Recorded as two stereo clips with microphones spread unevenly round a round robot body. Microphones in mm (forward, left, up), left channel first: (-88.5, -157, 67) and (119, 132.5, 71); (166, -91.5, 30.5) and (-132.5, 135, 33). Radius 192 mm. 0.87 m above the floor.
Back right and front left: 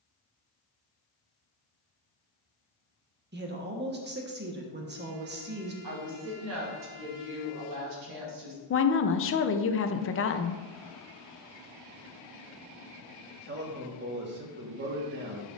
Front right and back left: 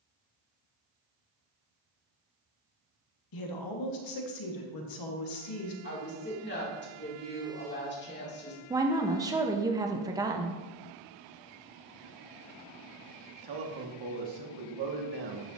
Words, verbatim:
He had almost succeeded when Saul was seized. I was sitting up to give you a last chance to Why, Mama, surely you haven't forgotten. Telephone pole is simply loaded down.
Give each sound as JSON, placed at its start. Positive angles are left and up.
{"t": 3.3, "sound": "a woman speaking", "azimuth_deg": -5, "distance_m": 1.3}
{"t": 5.8, "sound": "a woman speaking", "azimuth_deg": 25, "distance_m": 2.5}
{"t": 8.7, "sound": "a woman speaking", "azimuth_deg": -140, "distance_m": 0.7}
{"t": 13.4, "sound": "a man speaking", "azimuth_deg": 115, "distance_m": 1.6}